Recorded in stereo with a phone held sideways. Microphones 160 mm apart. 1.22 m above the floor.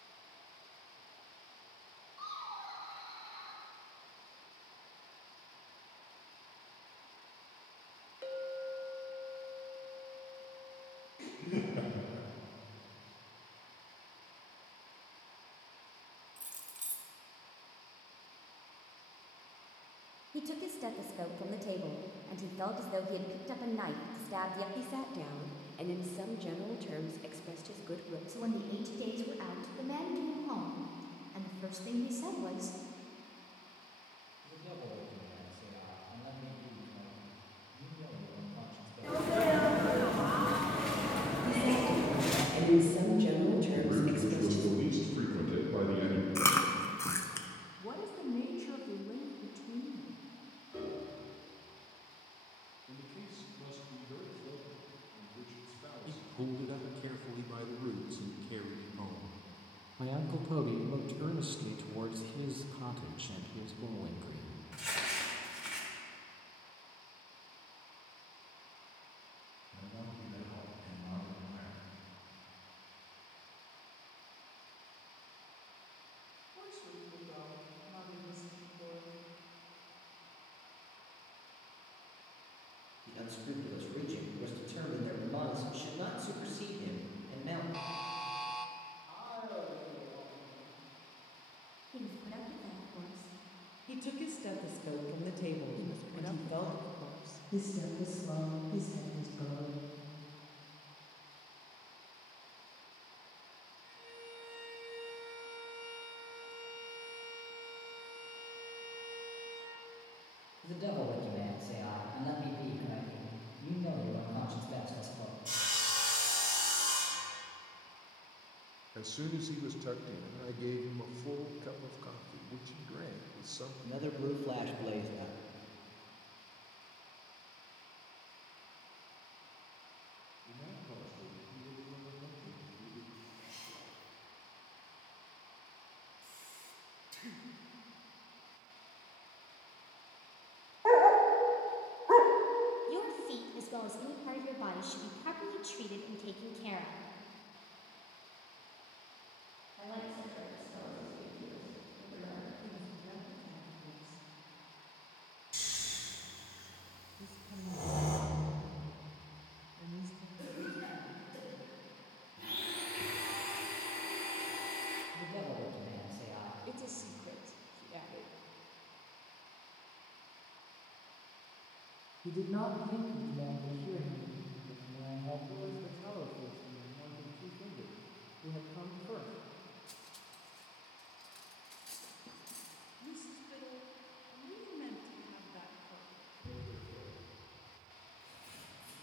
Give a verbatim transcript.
He took his stethoscope from the table, and he felt as though he had picked up a knife to stab the... He sat down, and in some general terms expressed his goodwill. So when the eighty days were out, the man came home, and the first thing he said was... And in some general terms expressed his... was the least frequented by the enemy. What is the nature of the link between them? When the case must be very clever in which its fallacy. He pulled it up carefully by the roots and carried it home. My Uncle Toby looked earnestly towards his cottage and his bowling green. The unscrupulous regent was determined that Romanus should not supersede him and mount. He was put up with that horse. He took his stethoscope from the table he was put and he felt the pulse. His step was slow, his head was bowed. The devil with you, man, say I, and let me be, cried he. You know your own conscience best, I suppose. As soon as he was tucked in, I gave him a full cup of coffee, which he drank with some... Another blue flash blazed out. As well as any part of your body should be properly treated and taken care of. I like such a spells as you do. The devil with you, man, say I. It's a secret, he added. He did not think the man would hear him. The man had was the tower horseman and one of two fingers, who had come first. Missus Biddle, we meant to have that part.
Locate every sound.
2.2 s laughter: 30° right (ahead or behind), 3 m
8.2 s a clink: 15° right (ahead or behind), 0.9 m
11.2 s laughter: 80° left, 0.6 m
16.4 s keys jangling: 50° right (ahead or behind), 0.5 m
20.3 s a woman speaking: 20° right (ahead or behind), 0.6 m
24.8 s a woman speaking: 5° left (ahead or behind), 0.7 m
28.3 s a woman speaking: 20° right (ahead or behind), 1.1 m
34.4 s a man speaking: 55° right (ahead or behind), 1.2 m
39.0 s a sneeze: 5° left (ahead or behind), 0.8 m
41.5 s a woman speaking: 60° right (ahead or behind), 1.4 m
43.8 s a man speaking: 50° right (ahead or behind), 1.0 m
46.4 s chewing: 15° left (ahead or behind), 0.5 m
47.8 s a woman speaking: 20° left (ahead or behind), 1.0 m
50.7 s a piano: 15° right (ahead or behind), 3 m
52.9 s a man speaking: 5° left (ahead or behind), 1.3 m
56.1 s a man speaking: 30° right (ahead or behind), 0.6 m
60.0 s a man speaking: 35° right (ahead or behind), 0.6 m
64.7 s crumpling: 5° right (ahead or behind), 1.6 m
69.7 s a man speaking: 75° right (ahead or behind), 3 m
76.5 s a woman speaking: 35° right (ahead or behind), 2 m
83.1 s a man speaking: 45° right (ahead or behind), 1.4 m
87.7 s a buzzer: centre (ahead or behind), 0.5 m
89.1 s a man speaking: 25° right (ahead or behind), 3 m
91.9 s a woman speaking: 5° left (ahead or behind), 1.6 m
93.9 s a woman speaking: 50° left (ahead or behind), 0.9 m
95.8 s a woman speaking: 25° left (ahead or behind), 0.5 m
97.5 s a woman speaking: 15° left (ahead or behind), 0.9 m
103.8 s a violin: 55° right (ahead or behind), 1.5 m
110.6 s a man speaking: 75° left (ahead or behind), 1.2 m
115.5 s sawing: 55° right (ahead or behind), 1.8 m
119.0 s a man speaking: 25° right (ahead or behind), 0.5 m
123.8 s a man speaking: 40° right (ahead or behind), 0.6 m
130.4 s a man speaking: centre (ahead or behind), 1.1 m
133.1 s a zipper: 50° right (ahead or behind), 3.5 m
136.2 s breathing: 60° right (ahead or behind), 0.7 m
140.8 s a dog barking: 20° right (ahead or behind), 0.7 m
142.9 s a woman speaking: 40° left (ahead or behind), 0.8 m
149.8 s a woman speaking: 45° right (ahead or behind), 2 m
152.6 s a woman speaking: 55° right (ahead or behind), 2.5 m
155.5 s snoring: 70° left (ahead or behind), 1.5 m
157.2 s a woman speaking: 70° right (ahead or behind), 0.5 m
160.4 s a cough: 70° right (ahead or behind), 3 m
162.4 s a blender: 65° right (ahead or behind), 1.1 m
165.1 s a man speaking: 50° right (ahead or behind), 0.9 m
166.7 s a woman speaking: 40° right (ahead or behind), 0.7 m
172.2 s a woman speaking: 5° right (ahead or behind), 1.2 m
175.5 s a man speaking: 15° left (ahead or behind), 0.7 m
179.9 s cutlery clinking: 5° left (ahead or behind), 0.8 m
183.0 s a woman speaking: 55° left (ahead or behind), 0.8 m
186.4 s tearing paper: 65° right (ahead or behind), 2.5 m